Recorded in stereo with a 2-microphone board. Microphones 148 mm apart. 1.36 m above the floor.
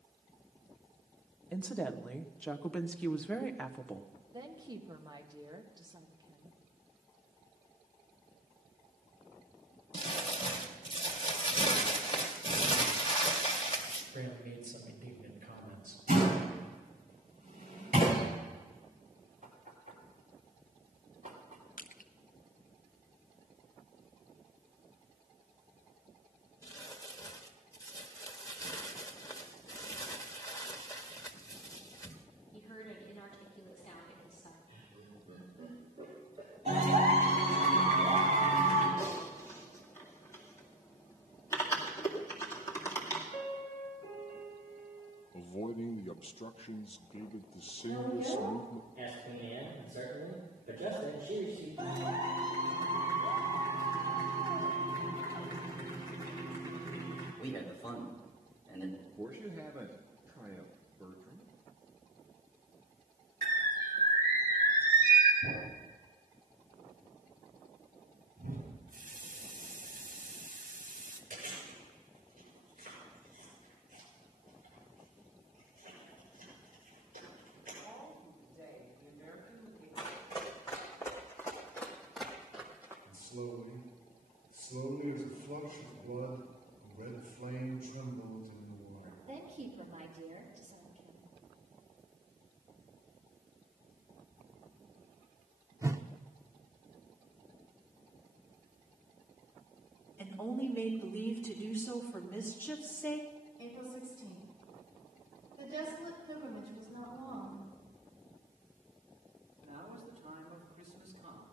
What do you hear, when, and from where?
1.5 s a woman speaking: 10° left (ahead or behind), 0.9 m
4.3 s a woman speaking: 25° right (ahead or behind), 1.4 m
9.9 s crumpling: 40° left (ahead or behind), 1.8 m
14.1 s a man speaking: 75° right (ahead or behind), 4 m
16.1 s a door slam: 70° right (ahead or behind), 8.5 m
19.4 s knocking: 60° right (ahead or behind), 2.5 m
21.8 s crushing: 65° left (ahead or behind), 0.5 m
26.6 s crumpling: 20° left (ahead or behind), 1.0 m
32.5 s a woman speaking: 30° left (ahead or behind), 3 m
34.7 s laughter: 35° right (ahead or behind), 4.5 m
36.7 s a clap: 50° right (ahead or behind), 5 m
39.0 s typing on a keyboard: 20° left (ahead or behind), 2.5 m
43.3 s a piano: 35° left (ahead or behind), 3 m
45.3 s a man speaking: 45° left (ahead or behind), 0.5 m
47.8 s a man speaking: 70° right (ahead or behind), 3.5 m
51.8 s a clap: 25° right (ahead or behind), 3.5 m
57.4 s a man speaking: 25° left (ahead or behind), 3.5 m
59.0 s a man speaking: 15° right (ahead or behind), 1.1 m
63.4 s a bird: 75° right (ahead or behind), 2.5 m
65.4 s a thud: 75° right (ahead or behind), 3.5 m
68.9 s a running tap: 70° right (ahead or behind), 1.5 m
71.3 s chewing: 60° right (ahead or behind), 6.5 m
77.8 s a woman speaking: 10° right (ahead or behind), 6.5 m
80.0 s running footsteps: 30° left (ahead or behind), 3.5 m; by 83.0 s 15° right (ahead or behind), 1.9 m
83.0 s a man speaking: 65° right (ahead or behind), 6 m
89.3 s a woman speaking: 55° right (ahead or behind), 3 m
95.8 s a whoosh: 20° right (ahead or behind), 0.7 m
100.2 s a woman speaking: 15° left (ahead or behind), 2.5 m
103.6 s a woman speaking: 30° right (ahead or behind), 6 m
109.6 s a man speaking: 50° right (ahead or behind), 3 m